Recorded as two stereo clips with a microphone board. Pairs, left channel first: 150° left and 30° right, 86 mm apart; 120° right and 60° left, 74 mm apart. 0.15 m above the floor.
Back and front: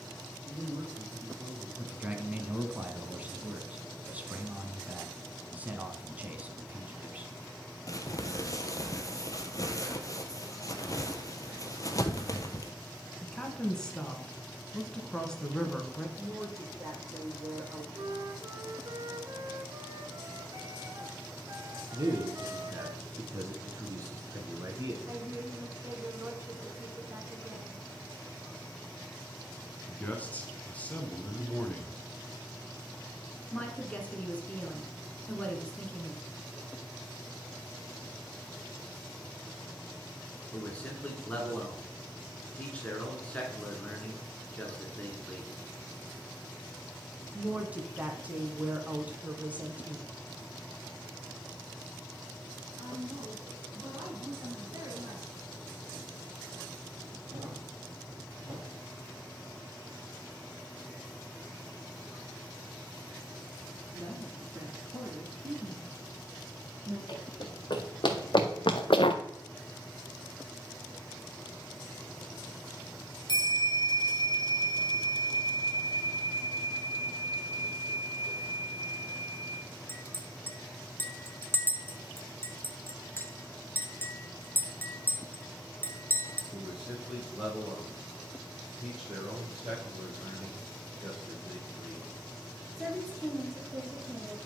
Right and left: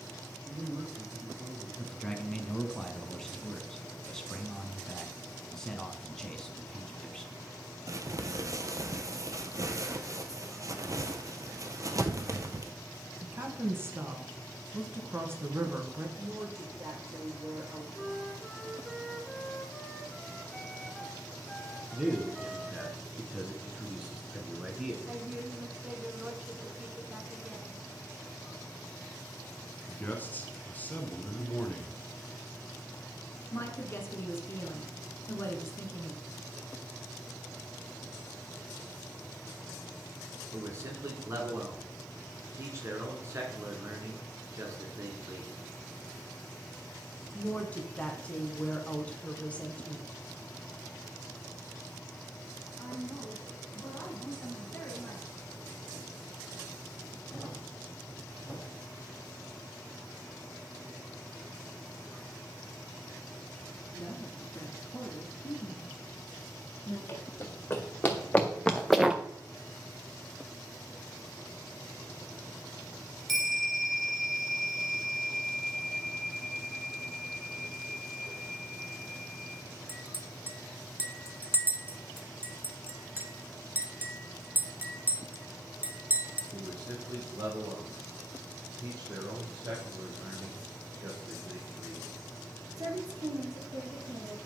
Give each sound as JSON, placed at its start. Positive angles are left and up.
{"t": 0.4, "sound": "a man speaking", "azimuth_deg": 25, "distance_m": 3.5}
{"t": 1.8, "sound": "a man speaking", "azimuth_deg": -55, "distance_m": 1.0}
{"t": 7.9, "sound": "crumpling", "azimuth_deg": 100, "distance_m": 0.8}
{"t": 13.2, "sound": "a woman speaking", "azimuth_deg": 75, "distance_m": 1.3}
{"t": 16.2, "sound": "a woman speaking", "azimuth_deg": 20, "distance_m": 4.5}
{"t": 17.9, "sound": "a flute", "azimuth_deg": -30, "distance_m": 1.0}
{"t": 21.9, "sound": "a man speaking", "azimuth_deg": -15, "distance_m": 1.3}
{"t": 25.1, "sound": "a woman speaking", "azimuth_deg": -5, "distance_m": 1.3}
{"t": 29.9, "sound": "a man speaking", "azimuth_deg": -155, "distance_m": 1.3}
{"t": 33.5, "sound": "a woman speaking", "azimuth_deg": -145, "distance_m": 1.6}
{"t": 40.5, "sound": "a man speaking", "azimuth_deg": 85, "distance_m": 2.0}
{"t": 47.3, "sound": "a woman speaking", "azimuth_deg": -80, "distance_m": 1.1}
{"t": 52.8, "sound": "a woman speaking", "azimuth_deg": -70, "distance_m": 2.0}
{"t": 57.3, "sound": "a crack", "azimuth_deg": -5, "distance_m": 2.5}
{"t": 63.9, "sound": "a woman speaking", "azimuth_deg": -95, "distance_m": 2.0}
{"t": 67.1, "sound": "running footsteps", "azimuth_deg": -175, "distance_m": 3.0}
{"t": 73.3, "sound": "a bell", "azimuth_deg": 150, "distance_m": 2.0}
{"t": 79.9, "sound": "a clink", "azimuth_deg": 105, "distance_m": 0.9}
{"t": 86.5, "sound": "a man speaking", "azimuth_deg": 50, "distance_m": 4.0}
{"t": 92.8, "sound": "a woman speaking", "azimuth_deg": 55, "distance_m": 2.5}